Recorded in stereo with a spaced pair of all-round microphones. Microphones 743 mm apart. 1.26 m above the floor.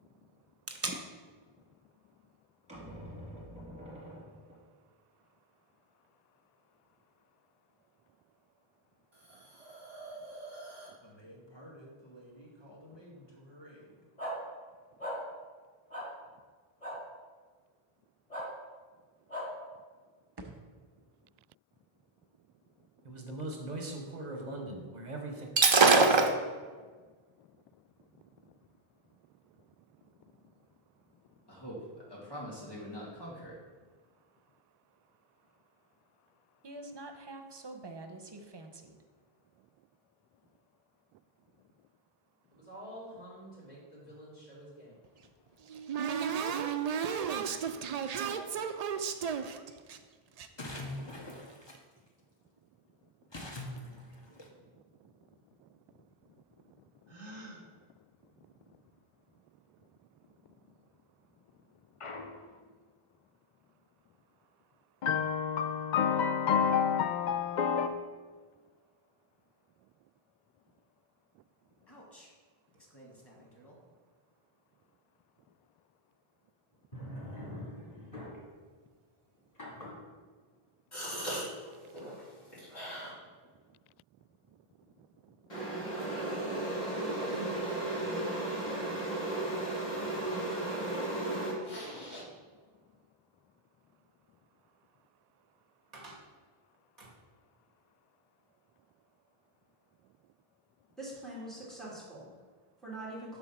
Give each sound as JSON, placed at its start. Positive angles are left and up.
{"t": 0.7, "sound": "tape being pulled", "side_deg": -20, "distance_m": 0.6}
{"t": 2.7, "sound": "a squeak", "side_deg": -10, "distance_m": 3.0}
{"t": 9.1, "sound": "a hiss", "side_deg": -35, "distance_m": 1.7}
{"t": 11.0, "sound": "a man speaking", "side_deg": 35, "distance_m": 1.5}
{"t": 14.2, "sound": "a dog barking", "side_deg": 70, "distance_m": 3.5}
{"t": 20.4, "sound": "a thud", "side_deg": -35, "distance_m": 0.6}
{"t": 23.1, "sound": "a man speaking", "side_deg": -70, "distance_m": 1.3}
{"t": 25.6, "sound": "breaking glass", "side_deg": -40, "distance_m": 0.6}
{"t": 31.5, "sound": "a man speaking", "side_deg": 35, "distance_m": 2.0}
{"t": 36.6, "sound": "a woman speaking", "side_deg": -35, "distance_m": 0.7}
{"t": 42.5, "sound": "a woman speaking", "side_deg": 75, "distance_m": 3.0}
{"t": 45.0, "sound": "a cupboard door", "side_deg": -65, "distance_m": 0.6}
{"t": 50.6, "sound": "a splash", "side_deg": 35, "distance_m": 0.9}
{"t": 57.1, "sound": "a gasp", "side_deg": -65, "distance_m": 2.0}
{"t": 62.0, "sound": "a clunk", "side_deg": 50, "distance_m": 0.6}
{"t": 65.0, "sound": "a piano", "side_deg": 85, "distance_m": 0.6}
{"t": 71.9, "sound": "a man speaking", "side_deg": 30, "distance_m": 1.9}
{"t": 76.9, "sound": "a drawer", "side_deg": 60, "distance_m": 3.0}
{"t": 80.9, "sound": "a gasp", "side_deg": 80, "distance_m": 3.0}
{"t": 85.5, "sound": "boiling", "side_deg": 80, "distance_m": 3.0}
{"t": 91.6, "sound": "a zipper", "side_deg": 85, "distance_m": 1.7}
{"t": 95.9, "sound": "a cupboard door", "side_deg": -60, "distance_m": 1.7}
{"t": 101.0, "sound": "a woman speaking", "side_deg": 0, "distance_m": 3.0}